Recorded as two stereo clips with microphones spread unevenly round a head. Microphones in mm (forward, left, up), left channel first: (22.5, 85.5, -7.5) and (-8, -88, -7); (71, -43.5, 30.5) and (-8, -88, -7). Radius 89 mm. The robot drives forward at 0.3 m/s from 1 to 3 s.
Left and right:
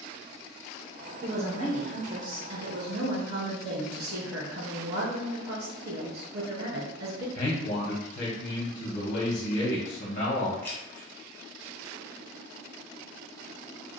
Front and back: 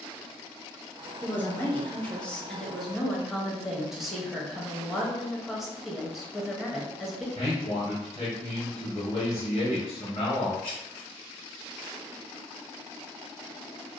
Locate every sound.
1.2 s a woman speaking: 45° right, 1.1 m; by 7.2 s 75° right, 0.9 m
7.3 s a man speaking: 100° left, 0.6 m
10.6 s keys jangling: 160° left, 0.7 m